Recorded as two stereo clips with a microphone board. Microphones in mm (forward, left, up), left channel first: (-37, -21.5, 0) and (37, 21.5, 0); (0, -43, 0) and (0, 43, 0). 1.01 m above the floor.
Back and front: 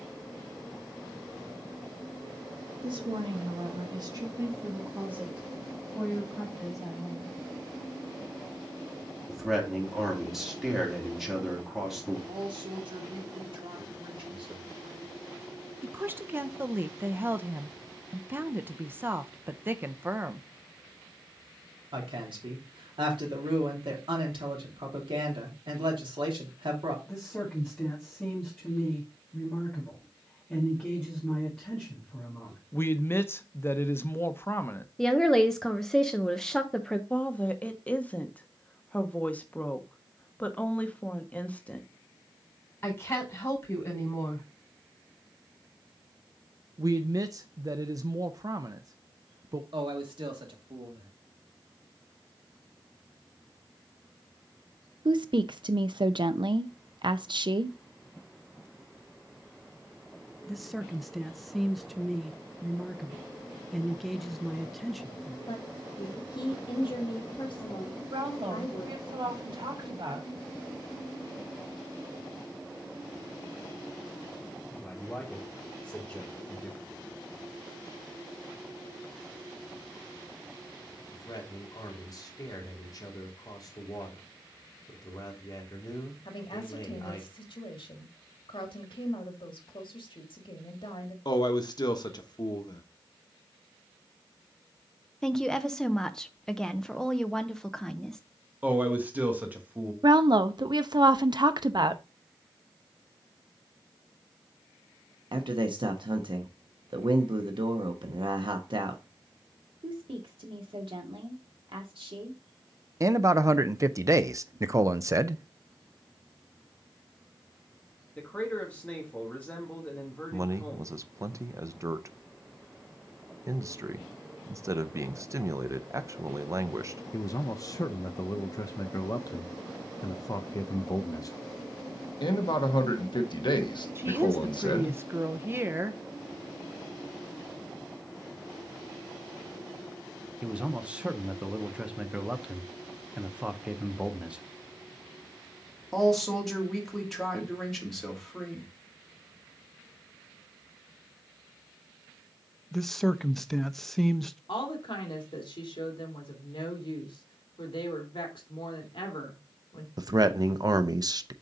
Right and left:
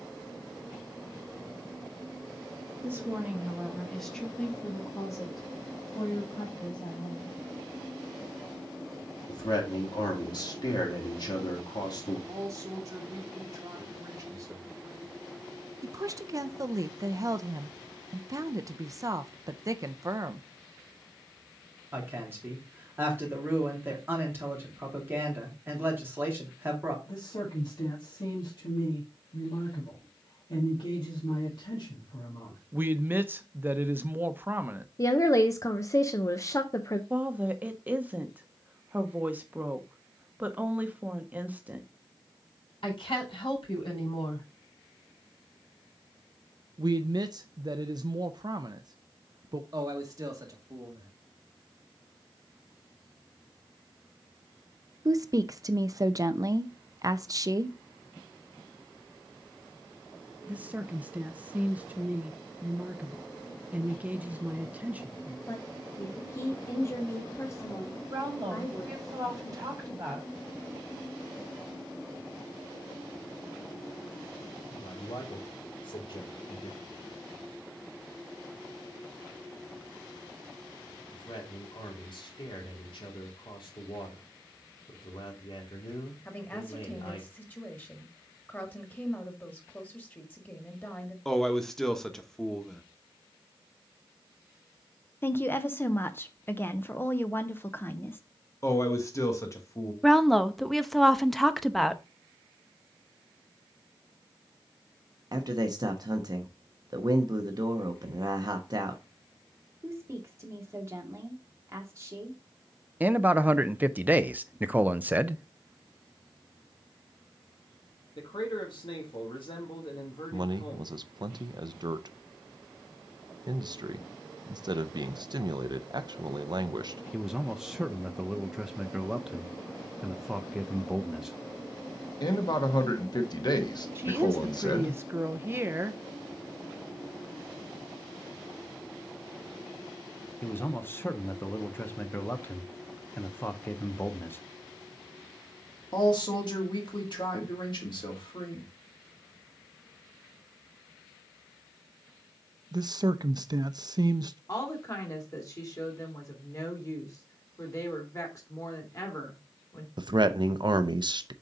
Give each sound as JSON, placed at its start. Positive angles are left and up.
{"t": 2.8, "sound": "a woman speaking", "azimuth_deg": 30, "distance_m": 1.7}
{"t": 9.3, "sound": "a man speaking", "azimuth_deg": -55, "distance_m": 2.5}
{"t": 12.3, "sound": "a man speaking", "azimuth_deg": 40, "distance_m": 2.5}
{"t": 15.8, "sound": "a woman speaking", "azimuth_deg": 80, "distance_m": 0.6}
{"t": 21.9, "sound": "a woman speaking", "azimuth_deg": 25, "distance_m": 3.0}
{"t": 27.1, "sound": "a man speaking", "azimuth_deg": -80, "distance_m": 2.0}
{"t": 32.7, "sound": "a man speaking", "azimuth_deg": 155, "distance_m": 0.7}
{"t": 35.0, "sound": "a woman speaking", "azimuth_deg": -70, "distance_m": 0.6}
{"t": 37.1, "sound": "a woman speaking", "azimuth_deg": 150, "distance_m": 0.9}
{"t": 42.8, "sound": "a woman speaking", "azimuth_deg": -90, "distance_m": 4.0}
{"t": 46.8, "sound": "a man speaking", "azimuth_deg": 65, "distance_m": 0.5}
{"t": 49.7, "sound": "a man speaking", "azimuth_deg": 45, "distance_m": 1.9}
{"t": 55.0, "sound": "a woman speaking", "azimuth_deg": 45, "distance_m": 0.6}
{"t": 60.5, "sound": "a man speaking", "azimuth_deg": 120, "distance_m": 0.7}
{"t": 65.5, "sound": "a woman speaking", "azimuth_deg": -145, "distance_m": 1.8}
{"t": 68.1, "sound": "a woman speaking", "azimuth_deg": 45, "distance_m": 3.5}
{"t": 74.7, "sound": "a man speaking", "azimuth_deg": -80, "distance_m": 3.0}
{"t": 81.1, "sound": "a man speaking", "azimuth_deg": -110, "distance_m": 2.5}
{"t": 86.2, "sound": "a woman speaking", "azimuth_deg": -160, "distance_m": 1.7}
{"t": 91.2, "sound": "a man speaking", "azimuth_deg": -175, "distance_m": 1.1}
{"t": 95.2, "sound": "a woman speaking", "azimuth_deg": -75, "distance_m": 0.7}
{"t": 98.6, "sound": "a man speaking", "azimuth_deg": -40, "distance_m": 1.4}
{"t": 100.0, "sound": "a woman speaking", "azimuth_deg": 0, "distance_m": 0.7}
{"t": 105.3, "sound": "a man speaking", "azimuth_deg": 50, "distance_m": 0.9}
{"t": 109.8, "sound": "a woman speaking", "azimuth_deg": 35, "distance_m": 2.0}
{"t": 113.0, "sound": "a man speaking", "azimuth_deg": 35, "distance_m": 0.5}
{"t": 118.2, "sound": "a man speaking", "azimuth_deg": -75, "distance_m": 1.6}
{"t": 120.3, "sound": "a man speaking", "azimuth_deg": 75, "distance_m": 0.5}
{"t": 127.1, "sound": "a man speaking", "azimuth_deg": 175, "distance_m": 0.5}
{"t": 132.2, "sound": "a man speaking", "azimuth_deg": -125, "distance_m": 1.1}
{"t": 133.9, "sound": "a woman speaking", "azimuth_deg": 60, "distance_m": 0.7}
{"t": 140.4, "sound": "a man speaking", "azimuth_deg": -40, "distance_m": 0.7}
{"t": 145.9, "sound": "a man speaking", "azimuth_deg": -65, "distance_m": 2.5}
{"t": 152.7, "sound": "a man speaking", "azimuth_deg": 125, "distance_m": 0.6}
{"t": 154.5, "sound": "a woman speaking", "azimuth_deg": -140, "distance_m": 2.0}
{"t": 160.0, "sound": "a man speaking", "azimuth_deg": 65, "distance_m": 0.7}